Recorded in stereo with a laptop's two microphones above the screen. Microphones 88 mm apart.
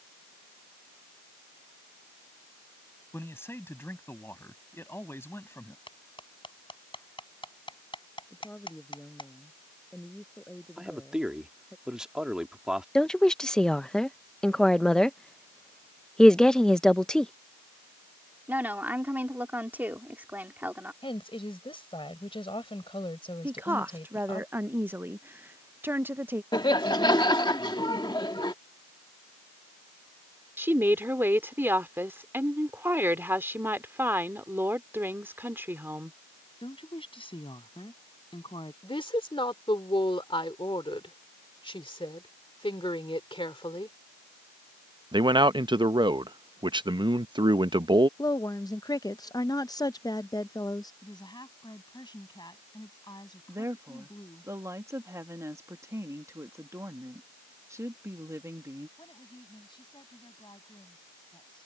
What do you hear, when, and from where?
3.1 s a man speaking: 30° left (ahead or behind)
5.9 s cutlery clinking: 70° left (ahead or behind)
8.3 s a woman speaking: 20° left (ahead or behind)
10.8 s a man speaking: 10° right (ahead or behind)
12.9 s a woman speaking: 5° left (ahead or behind)
18.5 s a woman speaking: 20° right (ahead or behind)
21.0 s a woman speaking: 85° left
23.4 s a woman speaking: 25° right (ahead or behind)
26.5 s laughter: 60° left (ahead or behind)
30.6 s a woman speaking: 25° right (ahead or behind)
36.6 s a woman speaking: 85° left
38.8 s a woman speaking: 80° left
45.1 s a man speaking: 60° right (ahead or behind)
48.2 s a woman speaking: 45° left (ahead or behind)
51.0 s a woman speaking: 55° left (ahead or behind)
53.5 s a woman speaking: 35° right (ahead or behind)
59.0 s a woman speaking: 60° left (ahead or behind)